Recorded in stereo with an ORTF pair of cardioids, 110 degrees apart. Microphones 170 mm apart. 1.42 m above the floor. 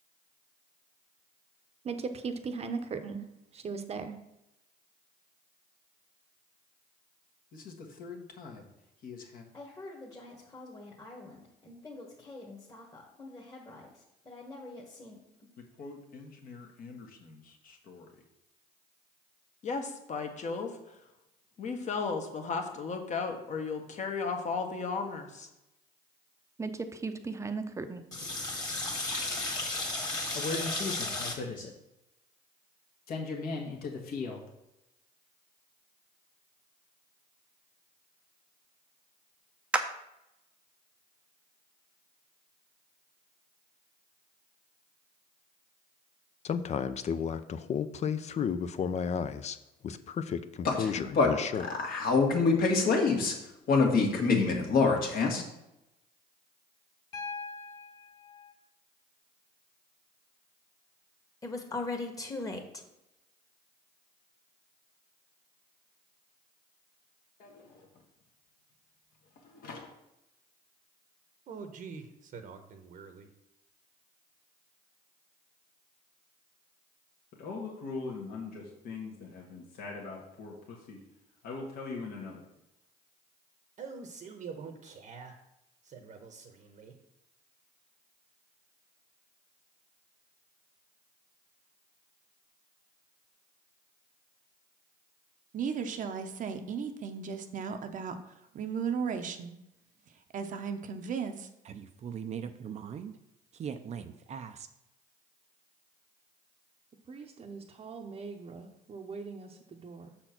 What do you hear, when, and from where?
1.9 s a woman speaking: 35° right, 0.8 m
7.5 s a man speaking: 60° left, 1.6 m
9.5 s a woman speaking: 20° left, 1.5 m
15.6 s a man speaking: 55° left, 1.5 m
19.6 s a woman speaking: 45° left, 1.3 m
26.6 s a woman speaking: 15° right, 0.7 m
28.1 s a running tap: 25° left, 1.7 m
30.4 s a man speaking: 55° left, 1.0 m
33.1 s a man speaking: 65° left, 1.7 m
39.7 s a clap: 5° right, 0.6 m
46.5 s a man speaking: 45° left, 0.6 m
50.6 s a man speaking: 60° left, 1.9 m
57.1 s a piano: 35° left, 1.8 m
61.4 s a woman speaking: 20° left, 1.4 m
67.4 s a drawer: 65° left, 1.5 m
71.5 s a man speaking: 55° right, 0.9 m
77.3 s a man speaking: 70° left, 1.6 m
83.8 s a man speaking: 50° right, 0.9 m
95.5 s a woman speaking: 50° right, 0.7 m
101.7 s a woman speaking: 40° right, 0.5 m
106.9 s a woman speaking: 35° right, 0.8 m